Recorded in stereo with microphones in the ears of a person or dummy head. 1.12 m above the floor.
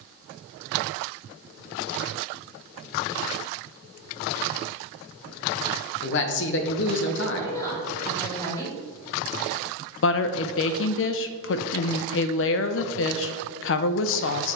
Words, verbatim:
Let's see that you lose no time. Butter a baking dish, put in a layer of the fish, cover with sauce,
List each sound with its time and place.
6.0 s a man speaking: 55° left (ahead or behind), 0.9 m
7.3 s a woman speaking: 15° left (ahead or behind), 2.5 m
10.0 s a woman speaking: 55° left (ahead or behind), 0.5 m